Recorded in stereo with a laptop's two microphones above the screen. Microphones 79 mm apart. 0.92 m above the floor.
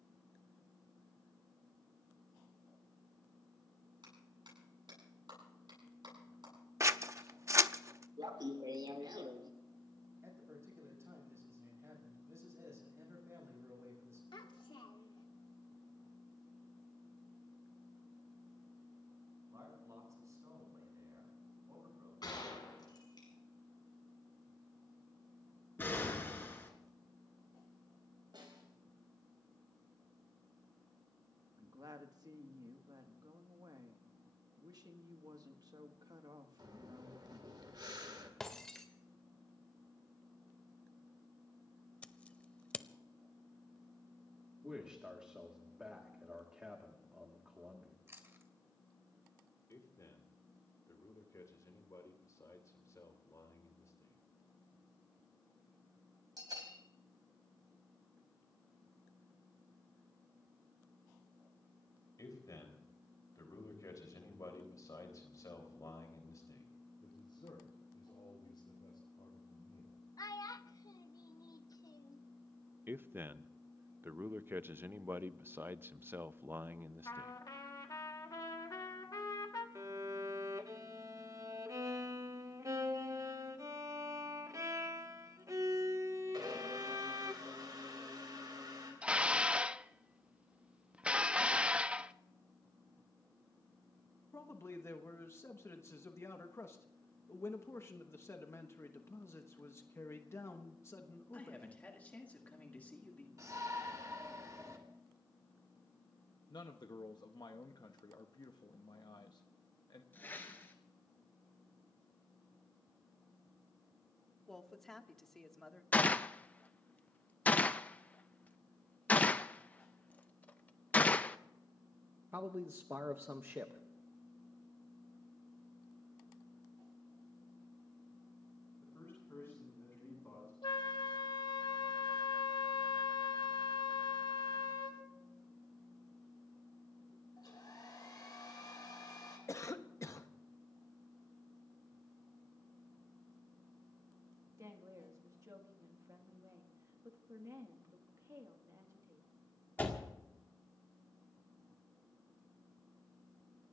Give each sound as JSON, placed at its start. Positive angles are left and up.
{"t": 4.0, "sound": "a clap", "side_deg": -75, "distance_m": 9.0}
{"t": 6.8, "sound": "scissors", "side_deg": -40, "distance_m": 0.5}
{"t": 8.2, "sound": "laughter", "side_deg": -65, "distance_m": 3.5}
{"t": 10.2, "sound": "a man speaking", "side_deg": -35, "distance_m": 6.0}
{"t": 14.3, "sound": "a child speaking", "side_deg": 80, "distance_m": 1.6}
{"t": 19.5, "sound": "a man speaking", "side_deg": -45, "distance_m": 6.5}
{"t": 22.2, "sound": "a gunshot", "side_deg": 60, "distance_m": 5.5}
{"t": 25.8, "sound": "an explosion", "side_deg": 25, "distance_m": 3.5}
{"t": 28.3, "sound": "a snare drum", "side_deg": -75, "distance_m": 5.5}
{"t": 31.6, "sound": "a woman speaking", "side_deg": -60, "distance_m": 1.4}
{"t": 36.6, "sound": "breathing", "side_deg": -65, "distance_m": 1.8}
{"t": 38.4, "sound": "breaking glass", "side_deg": 5, "distance_m": 2.0}
{"t": 42.0, "sound": "scissors", "side_deg": 20, "distance_m": 0.8}
{"t": 44.6, "sound": "a man speaking", "side_deg": -10, "distance_m": 1.5}
{"t": 48.1, "sound": "chewing", "side_deg": -30, "distance_m": 2.0}
{"t": 49.7, "sound": "a man speaking", "side_deg": 45, "distance_m": 3.5}
{"t": 56.4, "sound": "a bell", "side_deg": -60, "distance_m": 2.5}
{"t": 62.2, "sound": "a man speaking", "side_deg": 50, "distance_m": 3.5}
{"t": 67.0, "sound": "a man speaking", "side_deg": 70, "distance_m": 5.0}
{"t": 70.2, "sound": "a child speaking", "side_deg": 50, "distance_m": 0.8}
{"t": 72.9, "sound": "a man speaking", "side_deg": -30, "distance_m": 0.6}
{"t": 77.0, "sound": "a trumpet", "side_deg": 50, "distance_m": 1.3}
{"t": 79.8, "sound": "a violin", "side_deg": -45, "distance_m": 0.9}
{"t": 86.3, "sound": "a blender", "side_deg": -60, "distance_m": 4.0}
{"t": 89.0, "sound": "dishes clattering", "side_deg": -15, "distance_m": 0.5}
{"t": 94.3, "sound": "a man speaking", "side_deg": 35, "distance_m": 1.1}
{"t": 101.3, "sound": "a man speaking", "side_deg": 20, "distance_m": 1.9}
{"t": 103.4, "sound": "a shout", "side_deg": -45, "distance_m": 2.5}
{"t": 106.5, "sound": "a man speaking", "side_deg": 60, "distance_m": 0.8}
{"t": 110.1, "sound": "a whoosh", "side_deg": 25, "distance_m": 2.5}
{"t": 114.5, "sound": "a woman speaking", "side_deg": 5, "distance_m": 1.8}
{"t": 115.9, "sound": "a gunshot", "side_deg": 20, "distance_m": 0.6}
{"t": 122.3, "sound": "a man speaking", "side_deg": -30, "distance_m": 0.6}
{"t": 128.8, "sound": "a man speaking", "side_deg": 30, "distance_m": 9.0}
{"t": 130.6, "sound": "a flute", "side_deg": 80, "distance_m": 1.3}
{"t": 137.4, "sound": "a hair dryer", "side_deg": 55, "distance_m": 7.5}
{"t": 139.5, "sound": "a cough", "side_deg": 40, "distance_m": 0.9}
{"t": 144.6, "sound": "a woman speaking", "side_deg": -40, "distance_m": 1.6}
{"t": 149.8, "sound": "a door slam", "side_deg": 25, "distance_m": 1.7}